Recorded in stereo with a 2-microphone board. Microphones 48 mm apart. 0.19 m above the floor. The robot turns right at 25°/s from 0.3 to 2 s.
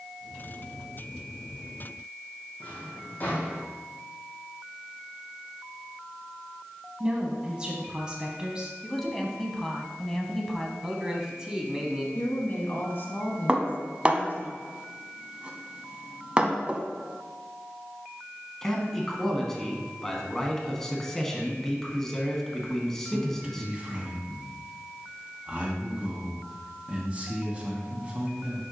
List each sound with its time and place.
2.6 s a drawer: 35° left (ahead or behind), 2 m
7.0 s a woman speaking: 20° right (ahead or behind), 1.0 m
8.8 s a woman speaking: 5° left (ahead or behind), 1.1 m
10.8 s a man speaking: 15° right (ahead or behind), 1.0 m
12.2 s a woman speaking: 45° left (ahead or behind), 1.7 m
13.5 s dishes clattering: 25° right (ahead or behind), 0.7 m
18.6 s a man speaking: 10° left (ahead or behind), 1.3 m
23.1 s a man speaking: 30° right (ahead or behind), 1.6 m